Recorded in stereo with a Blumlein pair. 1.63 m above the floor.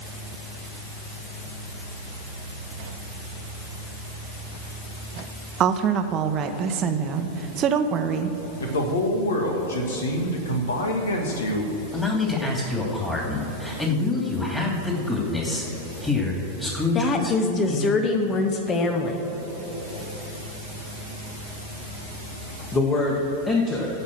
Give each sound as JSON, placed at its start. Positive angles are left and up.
{"t": 5.6, "sound": "a woman speaking", "azimuth_deg": -30, "distance_m": 1.0}
{"t": 8.6, "sound": "a man speaking", "azimuth_deg": 65, "distance_m": 2.0}
{"t": 11.9, "sound": "a man speaking", "azimuth_deg": 10, "distance_m": 2.5}
{"t": 16.9, "sound": "a woman speaking", "azimuth_deg": 25, "distance_m": 1.1}
{"t": 22.7, "sound": "a man speaking", "azimuth_deg": 25, "distance_m": 2.0}